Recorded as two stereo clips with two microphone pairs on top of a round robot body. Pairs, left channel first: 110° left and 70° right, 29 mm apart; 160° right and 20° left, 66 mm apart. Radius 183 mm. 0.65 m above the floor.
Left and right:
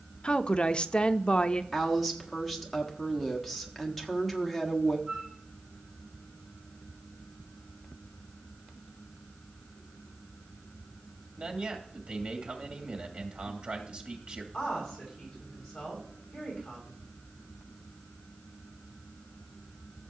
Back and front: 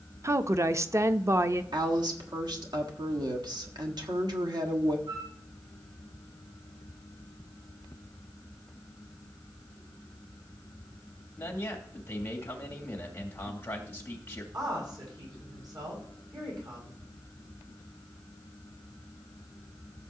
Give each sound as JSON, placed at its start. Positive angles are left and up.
{"t": 0.2, "sound": "a woman speaking", "azimuth_deg": 65, "distance_m": 0.7}
{"t": 1.7, "sound": "a woman speaking", "azimuth_deg": 20, "distance_m": 1.4}
{"t": 5.1, "sound": "a flute", "azimuth_deg": 0, "distance_m": 6.5}
{"t": 11.4, "sound": "a man speaking", "azimuth_deg": -110, "distance_m": 2.5}
{"t": 14.5, "sound": "a woman speaking", "azimuth_deg": 30, "distance_m": 6.0}